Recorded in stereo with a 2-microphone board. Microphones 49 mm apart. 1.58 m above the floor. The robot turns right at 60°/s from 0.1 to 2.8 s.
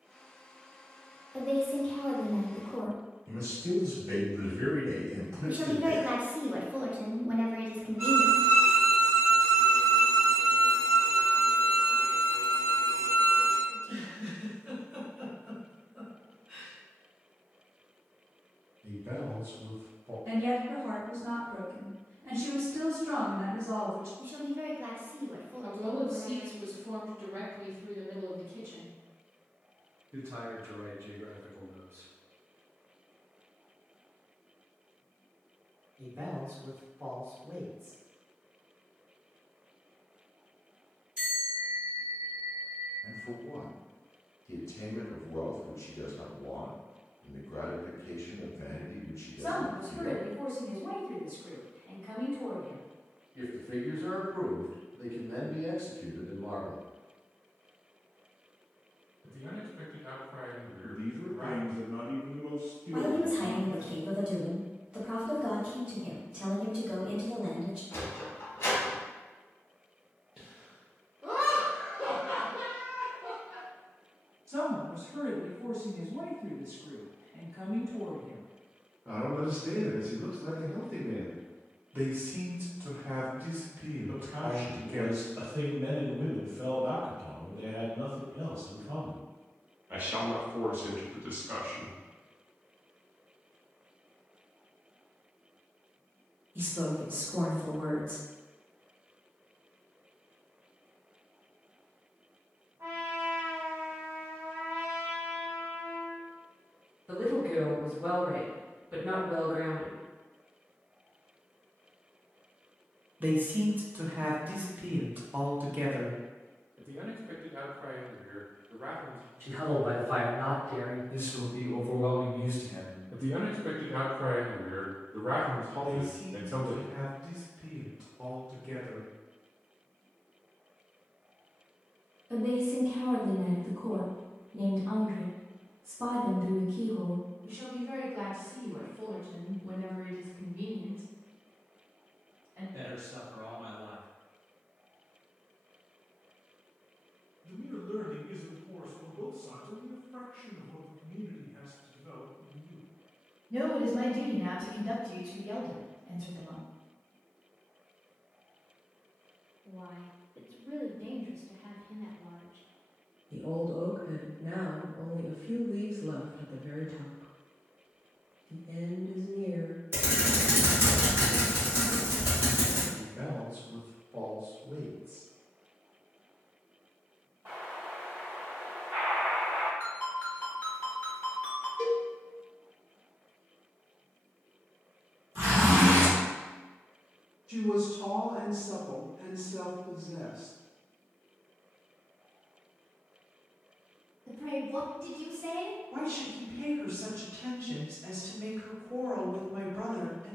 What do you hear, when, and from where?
1.3 s a woman speaking: 15° right, 0.6 m; by 3.0 s 70° left, 0.6 m
3.3 s a man speaking: 80° right, 1.6 m
5.5 s a woman speaking: 30° right (ahead or behind), 0.5 m
8.0 s a violin: 65° right (ahead or behind), 1.4 m
13.7 s a giggle: 25° right (ahead or behind), 1.4 m
18.8 s a man speaking: 50° right (ahead or behind), 0.8 m
20.2 s a woman speaking: 75° right (ahead or behind), 1.3 m
24.2 s a woman speaking: 45° right (ahead or behind), 0.5 m
25.6 s a woman speaking: 65° right (ahead or behind), 1.2 m
30.1 s a man speaking: 65° right (ahead or behind), 0.8 m
36.0 s a man speaking: 50° right (ahead or behind), 1.0 m
41.2 s a bell: 40° right (ahead or behind), 1.2 m
43.0 s a man speaking: 80° left, 0.6 m
49.4 s a woman speaking: 40° right (ahead or behind), 1.3 m
53.3 s a man speaking: 80° right, 1.6 m
59.2 s a man speaking: 75° right (ahead or behind), 1.6 m
60.8 s a man speaking: 85° right, 1.5 m
62.9 s a woman speaking: 25° right (ahead or behind), 1.3 m
67.9 s a sliding door: 50° left (ahead or behind), 0.8 m
70.4 s laughter: 5° right (ahead or behind), 0.6 m
74.5 s a woman speaking: 80° right, 1.3 m
79.0 s a man speaking: 25° right (ahead or behind), 0.7 m
81.9 s a man speaking: 45° right (ahead or behind), 0.9 m
84.1 s a man speaking: 75° right (ahead or behind), 1.6 m
89.9 s a man speaking: 35° right (ahead or behind), 0.8 m
96.5 s a woman speaking: 45° right (ahead or behind), 0.8 m
102.8 s a trumpet: 75° right (ahead or behind), 1.6 m
107.1 s a woman speaking: 30° right (ahead or behind), 1.2 m
113.2 s a man speaking: 40° right (ahead or behind), 0.6 m
116.8 s a man speaking: 45° right (ahead or behind), 0.7 m
119.4 s a man speaking: 65° right (ahead or behind), 1.3 m
121.1 s a man speaking: 45° left (ahead or behind), 0.6 m
123.1 s a man speaking: 75° right (ahead or behind), 0.7 m
125.8 s a man speaking: 10° right (ahead or behind), 0.6 m
132.3 s a woman speaking: 55° right (ahead or behind), 0.8 m
137.4 s a woman speaking: 45° right (ahead or behind), 1.2 m
142.7 s a man speaking: 80° right, 1.0 m
147.4 s a man speaking: 5° right (ahead or behind), 0.7 m
153.5 s a woman speaking: 10° right (ahead or behind), 0.8 m
159.7 s a woman speaking: 75° right (ahead or behind), 1.0 m
163.3 s a woman speaking: 85° right, 1.4 m
169.9 s typing on a keyboard: 50° right (ahead or behind), 0.8 m
172.9 s a man speaking: 40° right (ahead or behind), 0.9 m
177.4 s an explosion: 50° right (ahead or behind), 1.2 m
179.8 s a ringtone: 30° left (ahead or behind), 0.9 m
181.8 s a cowbell: 45° right (ahead or behind), 1.5 m
185.3 s a zipper: 45° right (ahead or behind), 1.2 m
187.5 s a woman speaking: 10° right (ahead or behind), 0.6 m
194.3 s a woman speaking: 75° right (ahead or behind), 1.8 m
195.9 s a woman speaking: 70° right (ahead or behind), 1.4 m